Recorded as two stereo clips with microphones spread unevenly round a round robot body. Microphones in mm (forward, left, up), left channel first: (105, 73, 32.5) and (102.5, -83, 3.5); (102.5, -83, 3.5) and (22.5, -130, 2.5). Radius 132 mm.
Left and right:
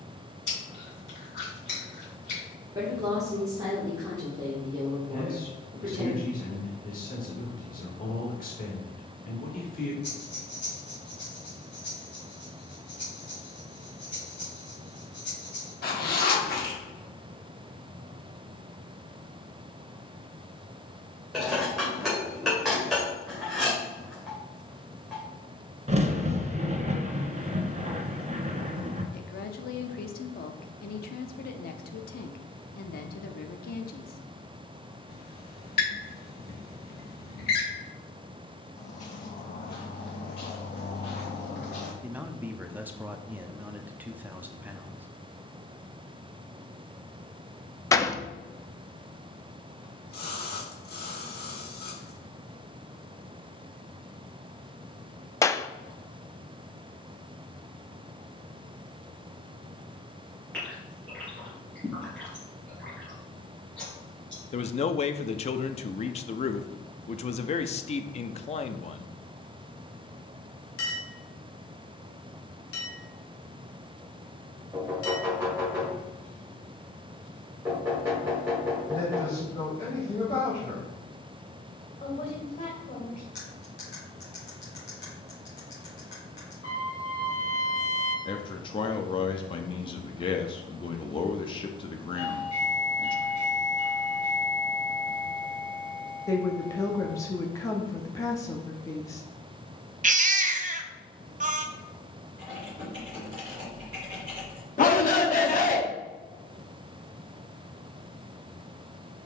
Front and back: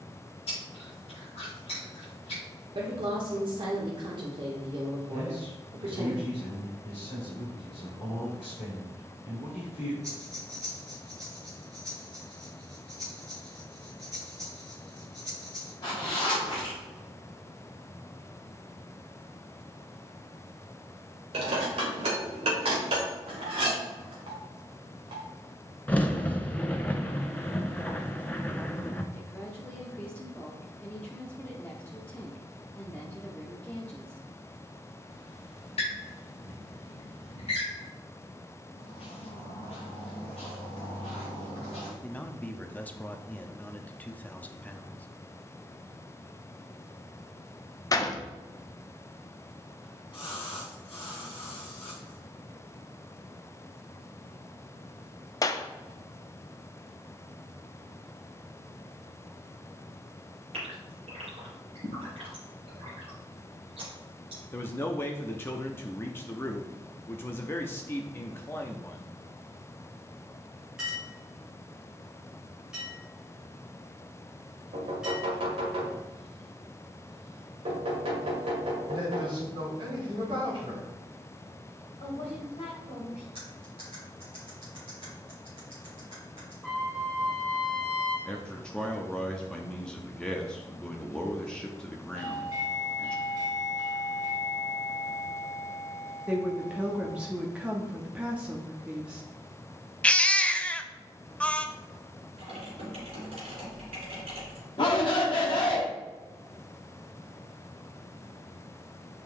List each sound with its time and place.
0.5 s chewing: 90° left, 3.5 m
2.8 s a woman speaking: 155° right, 2 m
5.1 s a man speaking: 55° left, 2 m
10.0 s breathing: 120° left, 4 m
15.8 s a zipper: 80° left, 2.0 m
21.3 s dishes clattering: straight behind, 1.6 m
25.9 s a crack: 45° right, 1.2 m
29.1 s a woman speaking: 105° left, 0.8 m
35.1 s a squeak: 70° left, 2.0 m
38.8 s footsteps: 55° left, 1.5 m; by 41.9 s 90° left, 4 m
42.0 s a man speaking: 35° right, 0.9 m
47.9 s a door slam: 15° left, 0.8 m
49.8 s a splash: 70° left, 2 m
55.4 s a clap: 15° left, 0.6 m
60.5 s a gasp: 175° left, 3 m
64.5 s a man speaking: 75° left, 0.6 m
70.8 s a clink: 125° left, 1.8 m
74.7 s knocking: 170° right, 2 m
78.9 s a man speaking: 155° left, 3.5 m
82.0 s a woman speaking: 55° left, 2.5 m
83.3 s cutlery clinking: 145° left, 3.5 m
86.6 s a trumpet: 115° left, 1.7 m
88.2 s a man speaking: 95° left, 0.8 m
92.2 s a doorbell: 155° left, 2.5 m
96.3 s a woman speaking: 155° left, 0.8 m
100.0 s a baby crying: 45° right, 0.8 m
102.4 s typing on a keyboard: 160° right, 3 m
104.8 s a shout: 60° left, 1.0 m